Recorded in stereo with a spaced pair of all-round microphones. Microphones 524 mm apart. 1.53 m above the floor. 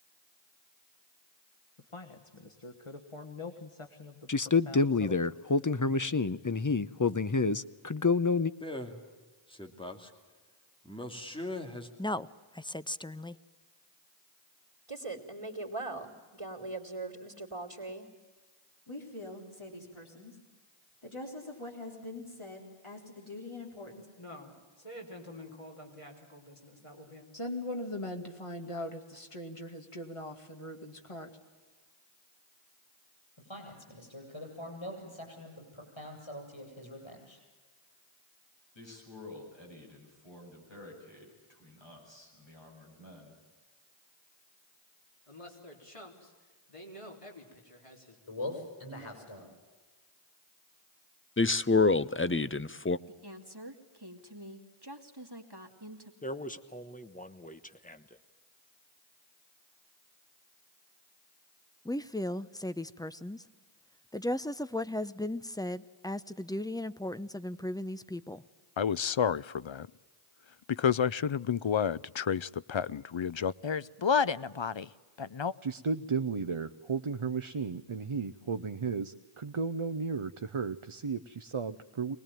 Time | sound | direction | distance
1.8 | a man speaking | 70° left (ahead or behind) | 1.6 m
4.3 | a man speaking | 35° left (ahead or behind) | 0.6 m
8.6 | a man speaking | 10° left (ahead or behind) | 2.5 m
12.0 | a woman speaking | 10° left (ahead or behind) | 0.6 m
14.9 | a woman speaking | 85° right | 2.5 m
18.9 | a woman speaking | 65° left (ahead or behind) | 4 m
24.2 | a woman speaking | 85° left | 4.5 m
27.3 | a woman speaking | 75° left (ahead or behind) | 2.5 m
33.4 | a man speaking | 60° left (ahead or behind) | 8 m
38.8 | a man speaking | 55° left (ahead or behind) | 8 m
45.3 | a man speaking | 85° left | 4 m
48.3 | a man speaking | 65° left (ahead or behind) | 5.5 m
51.4 | a man speaking | 25° left (ahead or behind) | 0.6 m
53.1 | a woman speaking | 45° right (ahead or behind) | 2.5 m
56.2 | a man speaking | 15° left (ahead or behind) | 1.2 m
61.9 | a woman speaking | 5° left (ahead or behind) | 0.6 m
68.8 | a man speaking | 60° left (ahead or behind) | 0.5 m
73.6 | a woman speaking | 55° left (ahead or behind) | 0.7 m
75.6 | a man speaking | 65° right (ahead or behind) | 0.7 m